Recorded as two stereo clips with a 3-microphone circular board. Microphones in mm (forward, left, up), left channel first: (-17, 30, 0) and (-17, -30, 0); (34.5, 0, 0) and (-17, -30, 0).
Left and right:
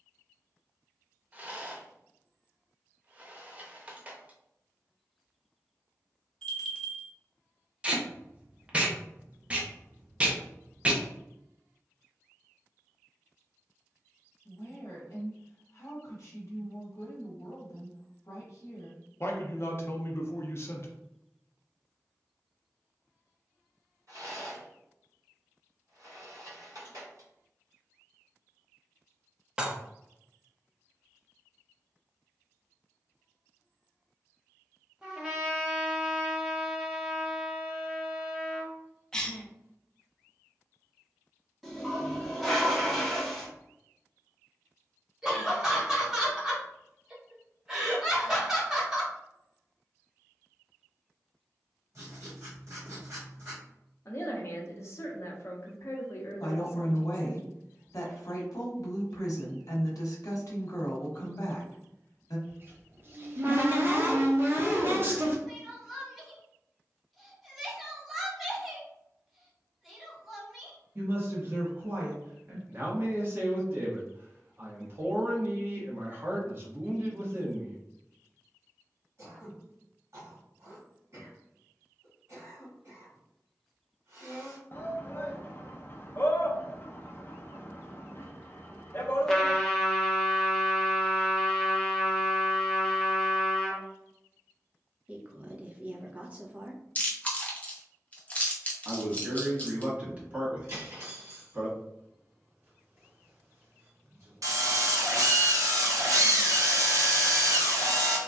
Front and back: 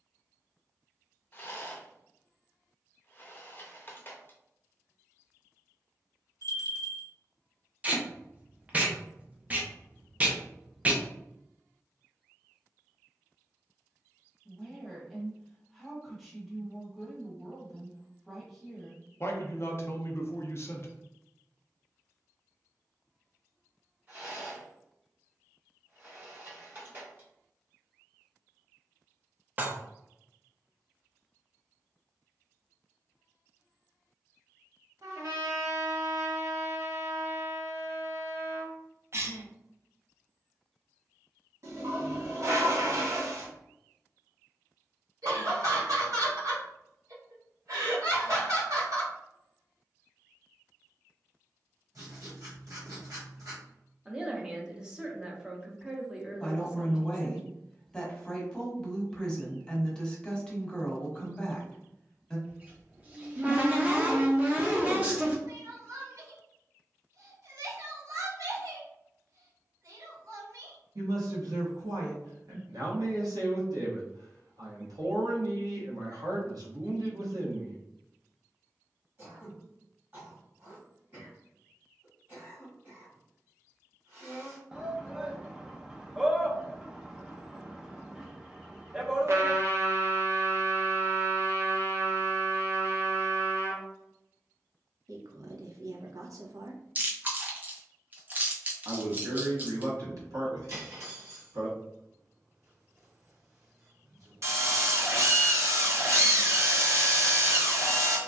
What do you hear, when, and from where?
1.3 s a rattle: 25° right, 0.6 m
6.4 s a bell: 15° left, 0.7 m
7.8 s tape being pulled: 130° right, 0.6 m
14.4 s a woman speaking: 120° left, 1.2 m
19.2 s a man speaking: 60° left, 0.6 m
24.1 s a rattle: 95° right, 1.8 m
29.6 s dishes clattering: 150° right, 0.5 m
35.0 s a trumpet: 165° right, 0.9 m
39.1 s a cough: 165° left, 0.7 m
41.6 s a toilet flushing: 175° left, 0.9 m
45.2 s laughter: 170° right, 1.2 m
51.9 s writing: 130° right, 1.7 m
54.0 s a woman speaking: 130° left, 0.7 m
56.4 s a woman speaking: 110° left, 1.0 m
62.5 s a cupboard door: 100° right, 0.7 m
65.5 s crying: straight behind, 0.9 m
71.0 s a woman speaking: 150° right, 1.1 m
72.7 s a man speaking: 145° right, 1.2 m
79.2 s throat clearing: 105° right, 1.9 m
84.7 s a shout: 130° left, 0.5 m
89.3 s a trumpet: 170° left, 0.6 m
95.1 s a woman speaking: 155° right, 0.7 m
97.0 s chewing: 150° left, 0.6 m
98.8 s a man speaking: 155° right, 1.7 m
100.7 s cutlery clinking: 125° right, 1.7 m
104.4 s a drill: 110° right, 0.8 m